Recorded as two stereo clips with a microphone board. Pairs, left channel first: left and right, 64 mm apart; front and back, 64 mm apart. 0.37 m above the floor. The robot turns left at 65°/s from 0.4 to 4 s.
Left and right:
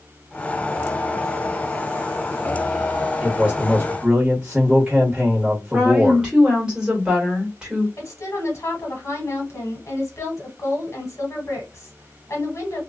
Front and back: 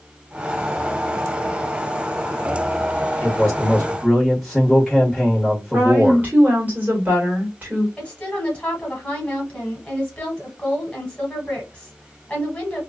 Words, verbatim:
It was the most brilliant single campaign of the Fry war. In two ounces of butter, two... It stood on the top of a high mountain, and is built of gold and silver bricks, and the window...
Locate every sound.
3.2 s a man speaking: 40° right, 1.2 m; by 6.2 s 95° right, 1.2 m
5.7 s a woman speaking: 155° right, 1.5 m
8.0 s a woman speaking: 70° left, 1.3 m